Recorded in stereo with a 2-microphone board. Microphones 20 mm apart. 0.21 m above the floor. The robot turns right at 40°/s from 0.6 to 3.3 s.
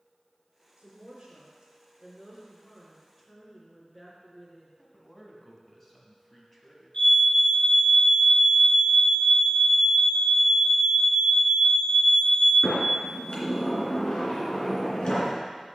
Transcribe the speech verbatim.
The more shots, and those behind turned and went back the way they had. I have an article this on free trade.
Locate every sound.
0.8 s a woman speaking: 90° right, 3.5 m; by 4.7 s 15° left, 3.5 m
4.8 s a man speaking: 10° left (ahead or behind), 1.6 m
6.9 s a fire alarm: 55° left (ahead or behind), 3.5 m
12.6 s a sliding door: 60° left (ahead or behind), 3 m